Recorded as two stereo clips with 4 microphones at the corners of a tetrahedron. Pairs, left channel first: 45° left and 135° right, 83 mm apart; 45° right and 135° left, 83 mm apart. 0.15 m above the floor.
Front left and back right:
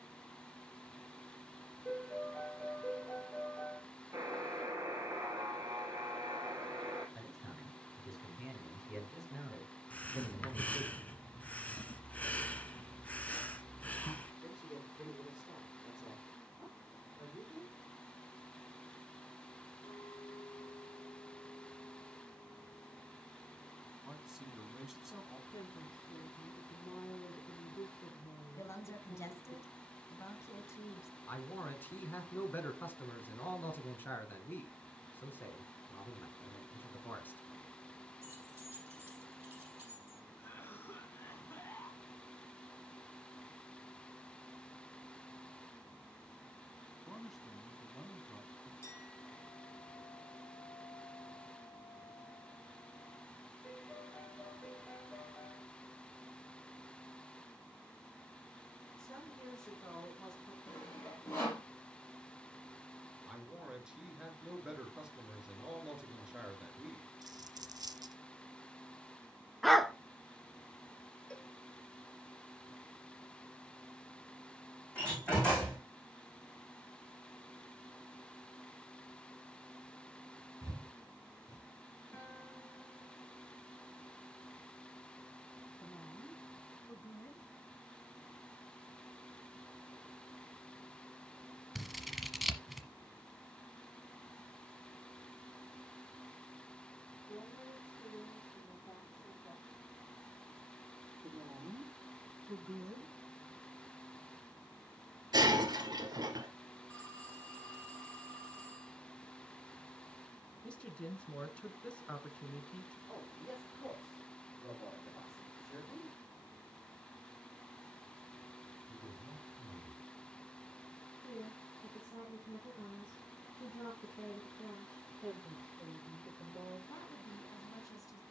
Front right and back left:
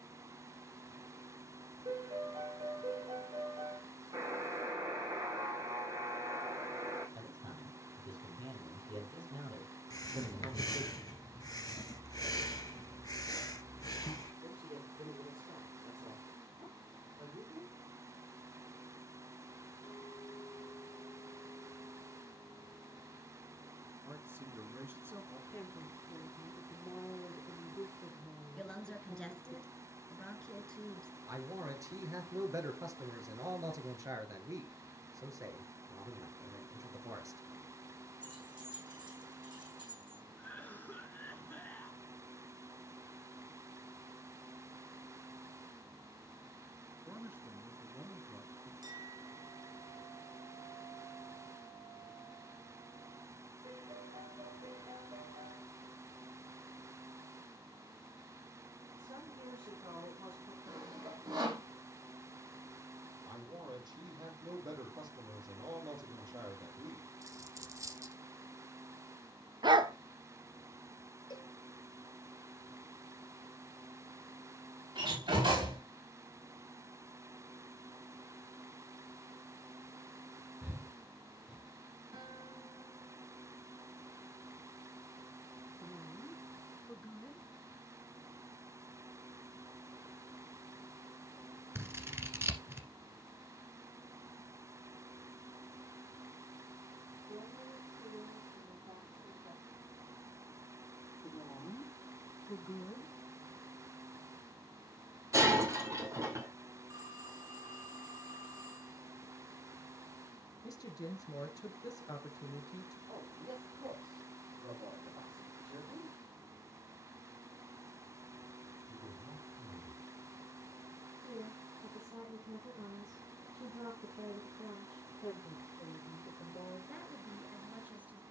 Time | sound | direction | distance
1.9 | a piano | 125° left | 8 m
4.1 | a buzzer | 160° left | 2.5 m
7.2 | a man speaking | 130° left | 4 m
9.9 | breathing | 25° right | 1.1 m
14.4 | a man speaking | 135° left | 7 m
19.8 | a clink | 25° right | 2.5 m
24.1 | a man speaking | 145° left | 1.7 m
25.5 | a woman speaking | 10° left | 2 m
28.6 | a woman speaking | 25° left | 1.5 m
31.3 | a man speaking | 105° left | 1.8 m
38.2 | keys jangling | 155° left | 4 m
40.4 | a cough | 5° left | 1.5 m
47.0 | a man speaking | 135° left | 1.3 m
48.8 | a clink | 100° left | 5.5 m
53.6 | a piano | 140° left | 7.5 m
59.0 | a woman speaking | 125° left | 7.5 m
60.7 | sawing | 110° left | 4.5 m
63.3 | a man speaking | 145° left | 3 m
67.2 | a dropped coin | 175° right | 0.6 m
69.6 | a dog barking | 130° left | 0.5 m
71.3 | a cowbell | 35° right | 0.7 m
75.0 | a door slam | 120° left | 7.5 m
80.6 | breathing | 155° right | 1.0 m
82.1 | a guitar | 115° left | 5 m
85.8 | a woman speaking | 5° left | 1.3 m
91.8 | scissors | 135° left | 1.2 m
97.3 | a woman speaking | 120° left | 9 m
101.2 | a woman speaking | 85° right | 4.5 m
105.3 | breaking glass | 175° right | 1.5 m
106.9 | a phone ringing | 115° left | 5.5 m
110.6 | a woman speaking | 30° right | 1.9 m
113.1 | a man speaking | 130° left | 8.5 m
118.9 | a man speaking | 95° left | 4.5 m
121.2 | a woman speaking | 115° left | 4 m
125.2 | a woman speaking | 70° right | 3.5 m
126.9 | a woman speaking | 70° left | 2.5 m